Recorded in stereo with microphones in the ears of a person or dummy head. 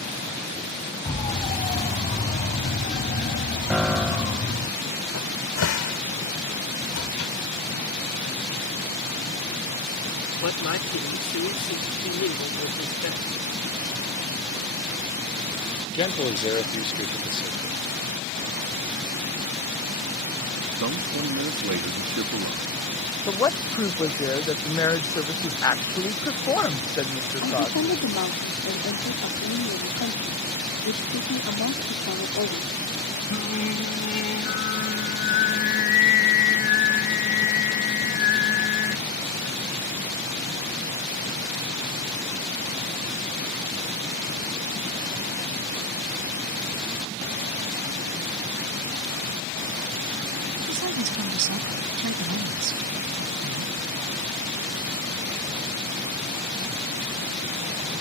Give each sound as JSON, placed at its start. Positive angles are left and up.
{"t": 1.1, "sound": "a siren", "side_deg": 30}
{"t": 3.7, "sound": "a piano", "side_deg": -5}
{"t": 5.1, "sound": "a cupboard door", "side_deg": 85}
{"t": 10.4, "sound": "a man speaking", "side_deg": 70}
{"t": 15.9, "sound": "a man speaking", "side_deg": 25}
{"t": 20.8, "sound": "a man speaking", "side_deg": -65}
{"t": 23.3, "sound": "a woman speaking", "side_deg": 15}
{"t": 27.4, "sound": "a woman speaking", "side_deg": 80}
{"t": 33.3, "sound": "singing", "side_deg": 45}
{"t": 50.7, "sound": "a woman speaking", "side_deg": -75}